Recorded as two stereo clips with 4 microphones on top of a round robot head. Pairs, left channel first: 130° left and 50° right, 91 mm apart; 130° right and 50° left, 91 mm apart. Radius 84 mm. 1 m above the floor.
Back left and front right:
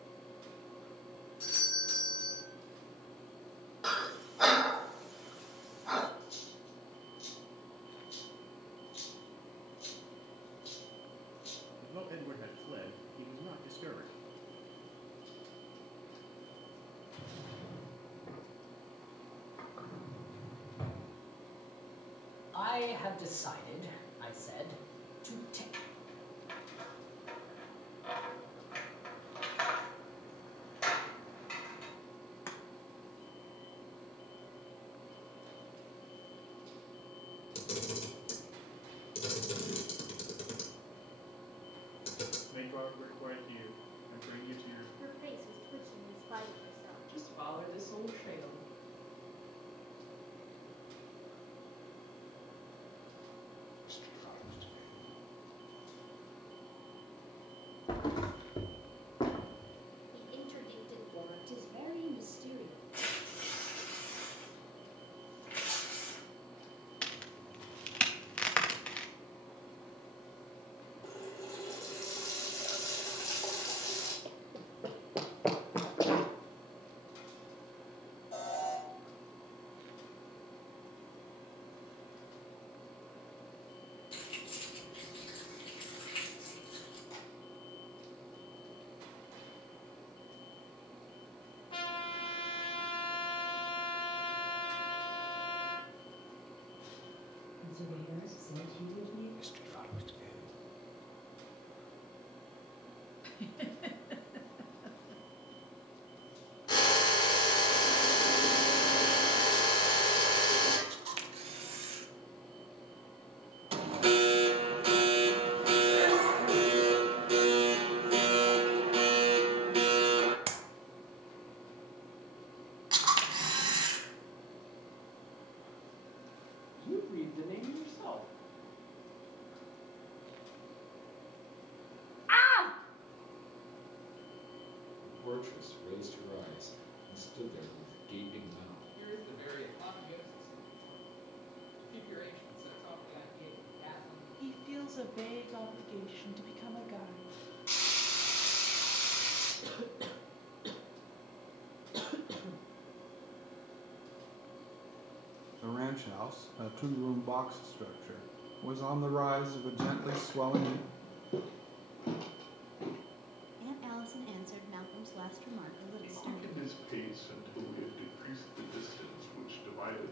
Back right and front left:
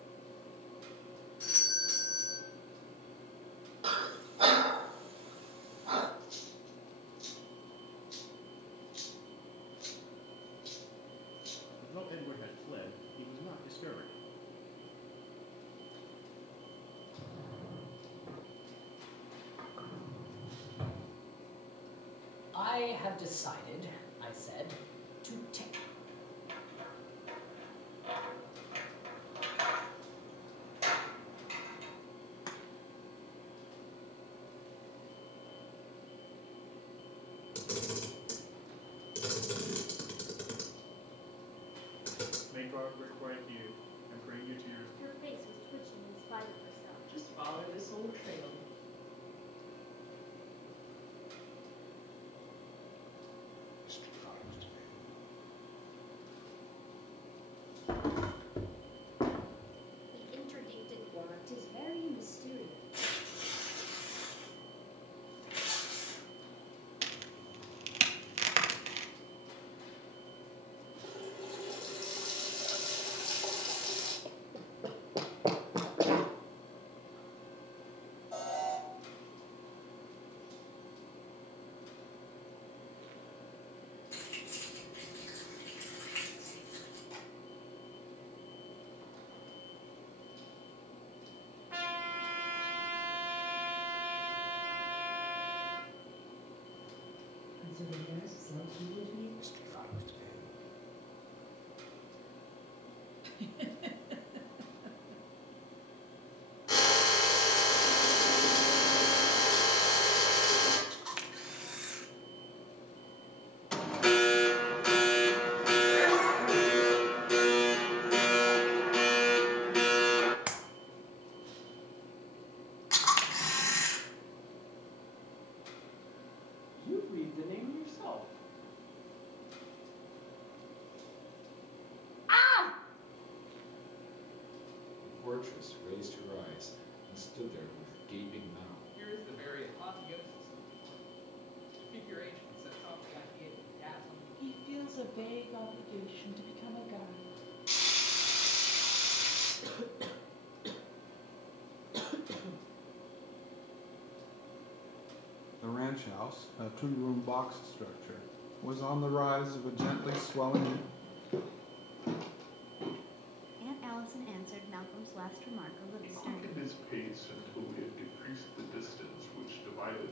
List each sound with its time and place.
1.4 s a doorbell: 155° left, 4.5 m
3.8 s breathing: 40° left, 0.9 m
6.2 s a dropped coin: 145° left, 3 m
11.8 s a man speaking: 100° right, 0.9 m
17.2 s a drawer: 90° left, 0.8 m
22.5 s a man speaking: 165° right, 2.5 m
25.7 s scissors: 55° left, 0.9 m
32.5 s chopping: 170° right, 1.4 m
37.5 s a camera shutter: 155° left, 1.2 m
42.5 s a man speaking: 115° left, 1.6 m
45.0 s a woman speaking: 115° right, 1.1 m
47.1 s a woman speaking: straight behind, 4 m
53.8 s whispering: straight behind, 1.7 m
57.9 s a thud: straight behind, 0.8 m
60.1 s a woman speaking: 140° left, 2.5 m
61.5 s a woman speaking: 70° right, 1.5 m
62.9 s tearing paper: 155° right, 2.0 m
67.0 s a crack: 55° left, 0.6 m
71.0 s a running tap: 170° right, 1.9 m
74.2 s running footsteps: 15° right, 1.2 m; by 76.3 s 100° left, 1.1 m
78.3 s an alarm: 150° left, 4 m
84.1 s keys jangling: 165° left, 2.5 m
87.1 s tapping: straight behind, 4.5 m
91.7 s a trumpet: 120° left, 1.5 m
97.6 s a woman speaking: 170° left, 4 m
99.4 s whispering: 40° left, 0.7 m
103.2 s a giggle: 55° left, 1.0 m
106.7 s a drill: 175° left, 1.4 m
110.9 s a camera shutter: 35° right, 0.8 m
113.7 s an alarm: 50° right, 0.7 m
120.5 s a clap: 30° right, 0.6 m
122.9 s a camera shutter: 75° right, 1.5 m
126.8 s a woman speaking: straight behind, 2 m
132.3 s a shout: 165° right, 0.8 m
135.0 s a man speaking: 145° left, 4 m
139.0 s a woman speaking: 150° left, 1.7 m
144.4 s a woman speaking: 140° right, 1.6 m
147.7 s frying: 160° right, 2.5 m
149.6 s a cough: straight ahead, 0.9 m
155.6 s a man speaking: 95° right, 0.8 m
159.8 s footsteps: 55° left, 2 m; by 163.0 s 175° right, 3.5 m
163.6 s a woman speaking: 25° right, 1.0 m
166.0 s a man speaking: 170° left, 3 m